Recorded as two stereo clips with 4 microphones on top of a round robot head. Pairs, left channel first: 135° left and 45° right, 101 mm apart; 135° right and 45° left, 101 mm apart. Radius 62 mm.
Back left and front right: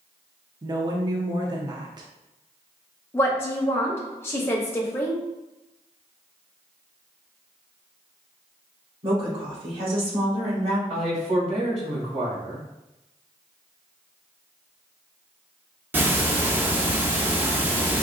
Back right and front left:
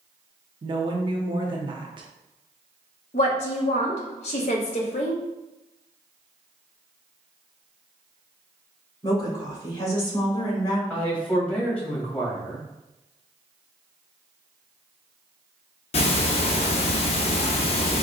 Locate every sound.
0.6 s a woman speaking: 5° left, 0.5 m
3.1 s a woman speaking: 160° right, 0.6 m
9.0 s a woman speaking: 80° right, 1.2 m
10.9 s a man speaking: 55° right, 1.8 m
15.9 s ticking: 115° right, 0.5 m